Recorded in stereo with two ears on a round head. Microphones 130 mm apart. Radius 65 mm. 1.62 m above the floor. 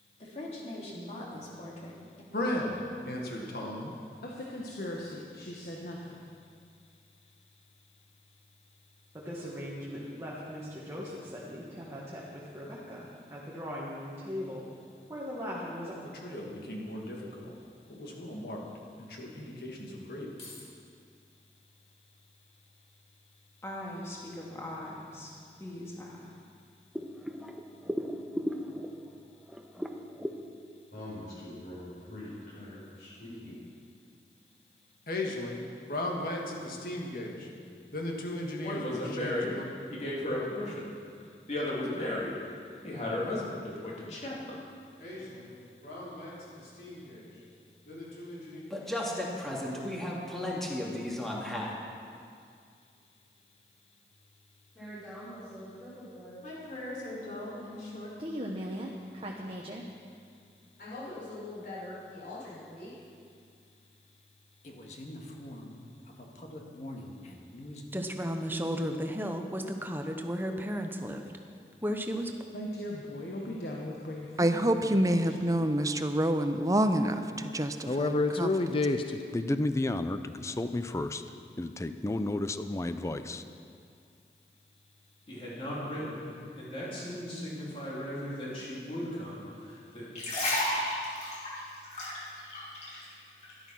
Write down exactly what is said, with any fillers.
The French nation bought this portrait. Bread, answered Tom. Of the conspiracy, she said nothing. But this arrangement left Mister Joseph suddenly tete-a-tete with Rebecca at the drawing room table, where the latter was up. The trail became more difficult, but was well marked and showed indications of bravery. I speak of eyes, these eyes. Tom was to grow pretty tired of speaking. Occasionally, Brown glanced at the steam gauge. Then the two engineers... One was unmarried. He gave her a portion. The other was married. He had her husband appointed chaplain. Occasionally, Brown glanced at the steam gauge. Then the two engineers... But just at present, we have plenty of these on hand. My prayers are dull and short. Do you, Amelia? Cried the Major. I hope it was a little better the alternate week. It was in the form of a public warning and news. Just round the shoulder of the hill was the cottage where her parents lived, where she was. My dear boy will be down with brain. I hope you may have known Mister Rowan long enough to justify. However, it's early days. To... They did me the honor to consult me first and to take no notice of my advice. He had not written, and that seemed to signify rather that she would come, that...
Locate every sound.
0.2 s a woman speaking: 50° left (ahead or behind), 3.5 m
2.3 s a man speaking: 75° left (ahead or behind), 1.6 m
4.2 s a woman speaking: 75° left (ahead or behind), 1.5 m
9.2 s a woman speaking: 20° right (ahead or behind), 1.8 m
16.0 s a man speaking: 80° left, 2.5 m
20.4 s keys jangling: 45° left (ahead or behind), 4.5 m
23.6 s a woman speaking: 20° left (ahead or behind), 2 m
26.9 s boiling: centre (ahead or behind), 0.8 m
30.9 s a man speaking: 70° left (ahead or behind), 6 m
35.1 s a man speaking: 70° left (ahead or behind), 2 m
38.6 s a woman speaking: 50° left (ahead or behind), 3 m
45.0 s a man speaking: 75° left (ahead or behind), 5 m
48.7 s a man speaking: 5° left (ahead or behind), 2.5 m
54.8 s a woman speaking: 5° left (ahead or behind), 4.5 m
56.4 s a woman speaking: 55° left (ahead or behind), 5 m
58.2 s a woman speaking: 40° right (ahead or behind), 1.0 m
60.8 s a woman speaking: 70° left (ahead or behind), 6.5 m
64.6 s a man speaking: 50° left (ahead or behind), 1.8 m
67.9 s a woman speaking: 15° right (ahead or behind), 0.9 m
72.5 s a woman speaking: 85° left, 1.5 m
74.4 s a woman speaking: 25° right (ahead or behind), 0.7 m
77.9 s a man speaking: 40° left (ahead or behind), 0.6 m
79.3 s a man speaking: 20° left (ahead or behind), 0.6 m
85.3 s a man speaking: 40° left (ahead or behind), 3.5 m
90.2 s a splash: 55° left (ahead or behind), 5.5 m